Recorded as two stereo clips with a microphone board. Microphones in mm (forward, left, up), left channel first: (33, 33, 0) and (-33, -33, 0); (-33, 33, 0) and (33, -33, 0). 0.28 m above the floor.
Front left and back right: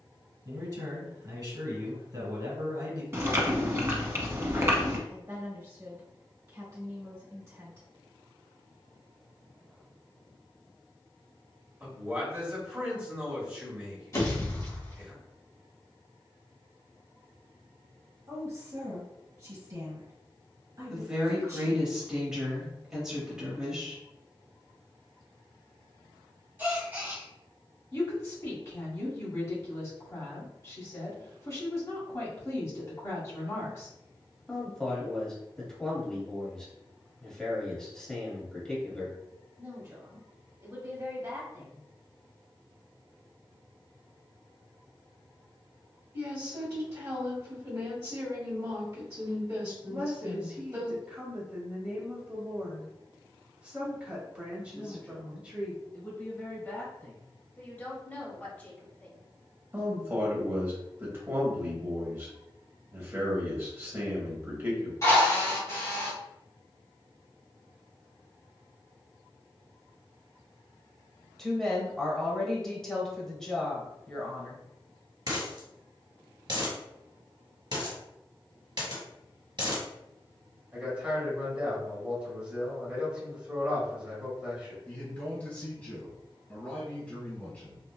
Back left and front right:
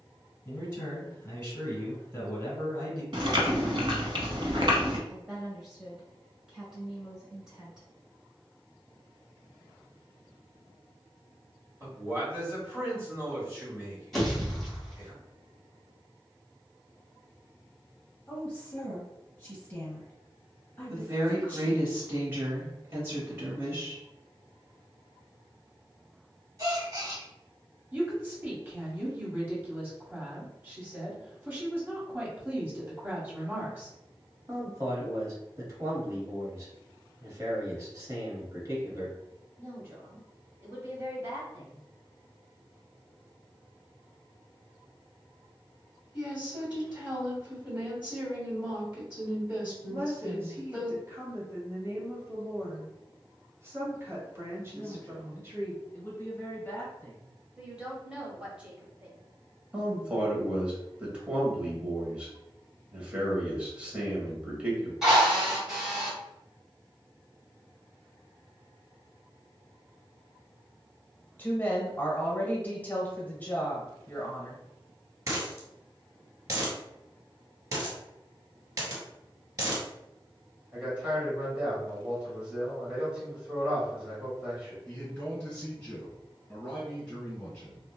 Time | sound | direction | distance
0.5 | a man speaking | 165° right | 1.4 m
3.1 | chewing | 75° right | 0.7 m
5.1 | a woman speaking | 120° right | 1.6 m
11.8 | a man speaking | 75° right | 1.8 m
14.1 | a pop | 50° left | 1.4 m
18.3 | a woman speaking | 165° right | 1.8 m
20.9 | a woman speaking | 65° right | 0.9 m
26.6 | a gasp | 80° right | 1.2 m
27.9 | a woman speaking | 10° left | 1.5 m
34.5 | a man speaking | 35° right | 1.1 m
39.6 | a woman speaking | 95° right | 1.4 m
46.1 | a woman speaking | 95° right | 1.7 m
49.9 | a woman speaking | 75° right | 1.2 m
54.7 | a woman speaking | 95° left | 1.1 m
57.6 | a woman speaking | 15° left | 1.0 m
59.7 | a man speaking | 105° right | 0.9 m
65.0 | a drill | 35° left | 1.8 m
71.4 | a woman speaking | 115° left | 0.9 m
75.3 | a dropped coin | 100° right | 1.5 m
80.7 | a man speaking | 90° right | 1.6 m
84.8 | a man speaking | 85° left | 1.3 m